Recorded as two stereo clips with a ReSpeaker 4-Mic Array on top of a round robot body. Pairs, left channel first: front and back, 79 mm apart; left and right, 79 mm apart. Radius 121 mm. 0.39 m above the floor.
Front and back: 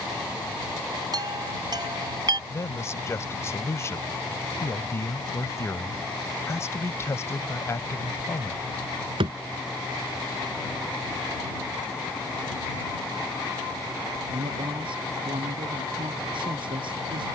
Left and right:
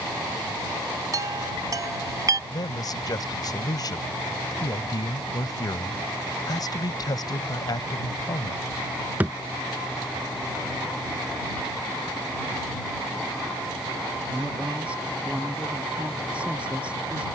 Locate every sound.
1.1 s a chime: 140° right
2.5 s a man speaking: 55° left
9.2 s a thud: 160° right
14.3 s a man speaking: 165° right